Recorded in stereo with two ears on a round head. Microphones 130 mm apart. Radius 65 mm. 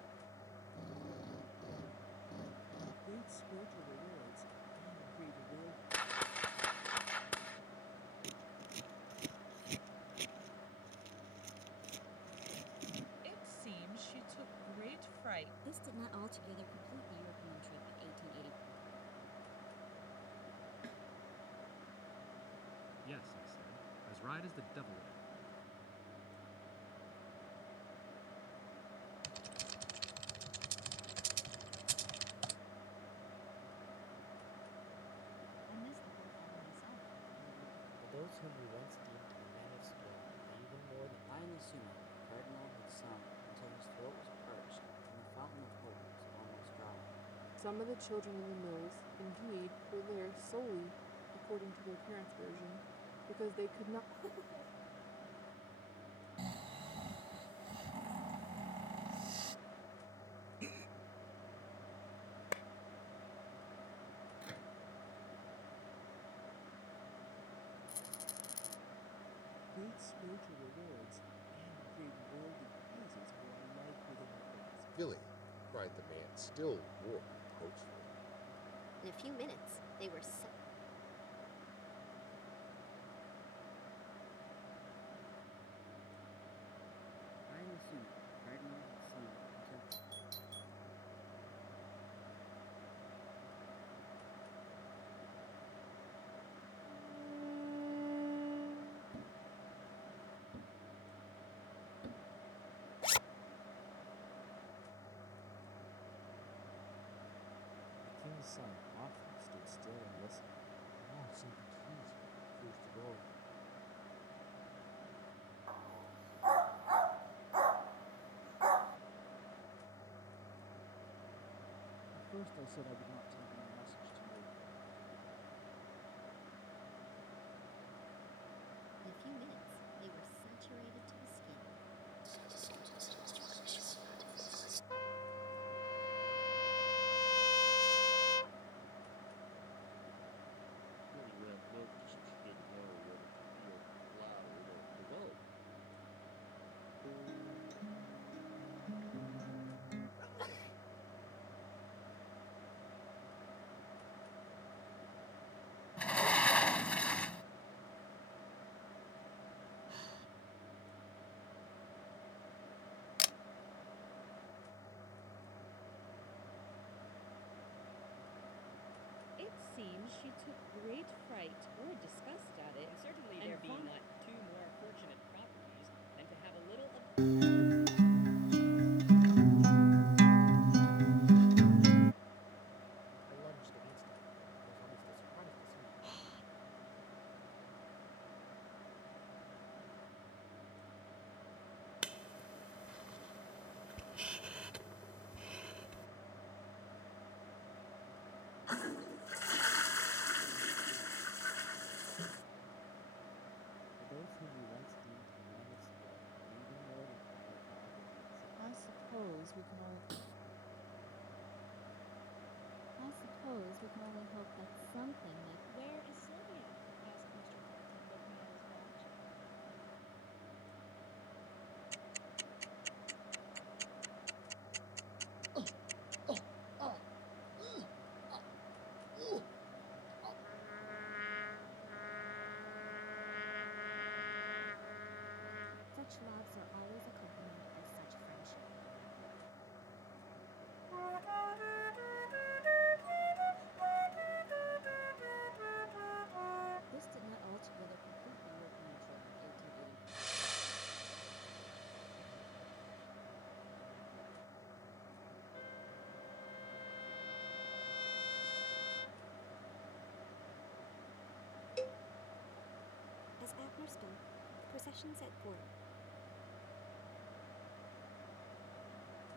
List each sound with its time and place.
0.8 s a drill: 30° left (ahead or behind)
3.0 s a woman speaking: 50° left (ahead or behind)
5.9 s a whoosh: 10° left (ahead or behind)
8.2 s scissors: 70° right (ahead or behind)
13.2 s a woman speaking: 65° right (ahead or behind)
15.7 s a woman speaking: 35° right (ahead or behind)
20.8 s a snare drum: 70° right (ahead or behind)
23.1 s a man speaking: centre (ahead or behind)
29.2 s typing on a keyboard: 65° right (ahead or behind)
35.7 s a woman speaking: 45° left (ahead or behind)
38.0 s a man speaking: 40° right (ahead or behind)
41.3 s a man speaking: 35° left (ahead or behind)
47.6 s a woman speaking: 20° right (ahead or behind)
54.1 s laughter: 20° right (ahead or behind)
56.4 s snoring: 40° right (ahead or behind)
60.6 s a gasp: 15° right (ahead or behind)
62.5 s a clap: 55° left (ahead or behind)
64.4 s a microwave: 10° right (ahead or behind)
67.9 s a rattle: 30° left (ahead or behind)
69.7 s a woman speaking: 55° right (ahead or behind)
75.0 s a man speaking: 30° left (ahead or behind)
79.0 s a woman speaking: 5° left (ahead or behind)
87.5 s a man speaking: 10° left (ahead or behind)
89.9 s a doorbell: 25° right (ahead or behind)
96.9 s a violin: 30° right (ahead or behind)
99.1 s a thud: 90° right
103.0 s a zipper: 35° left (ahead or behind)
108.1 s a man speaking: 25° right (ahead or behind)
111.0 s a man speaking: 25° left (ahead or behind)
115.7 s a dog barking: 35° right (ahead or behind)
122.1 s a man speaking: 30° left (ahead or behind)
129.0 s a woman speaking: 55° right (ahead or behind)
132.2 s whispering: 30° right (ahead or behind)
134.9 s a trumpet: 25° left (ahead or behind)
141.1 s a man speaking: 65° right (ahead or behind)
147.0 s a guitar: 85° right
150.2 s a sneeze: 30° left (ahead or behind)
156.0 s a sliding door: 10° left (ahead or behind)
159.9 s breathing: 40° right (ahead or behind)
163.2 s a camera shutter: 65° left (ahead or behind)
169.4 s a woman speaking: 40° right (ahead or behind)
172.9 s a man speaking: 55° left (ahead or behind)
177.2 s a guitar: 80° right
183.3 s a man speaking: 40° left (ahead or behind)
186.0 s breathing: 5° right (ahead or behind)
192.0 s writing: 10° right (ahead or behind)
198.7 s a toilet flushing: 20° left (ahead or behind)
204.0 s a man speaking: 20° left (ahead or behind)
208.6 s a woman speaking: 55° right (ahead or behind)
210.1 s a snare drum: 85° right
213.0 s a woman speaking: 40° right (ahead or behind)
215.7 s a woman speaking: 40° left (ahead or behind)
221.9 s ticking: 20° right (ahead or behind)
225.6 s a shout: 35° right (ahead or behind)
230.4 s a trumpet: 85° left
235.9 s a woman speaking: 70° right (ahead or behind)
240.9 s a flute: 20° right (ahead or behind)
246.9 s a woman speaking: 65° right (ahead or behind)
250.1 s breathing: 5° right (ahead or behind)
255.5 s a trumpet: 35° left (ahead or behind)
261.8 s a cowbell: 5° left (ahead or behind)
263.4 s a woman speaking: 45° left (ahead or behind)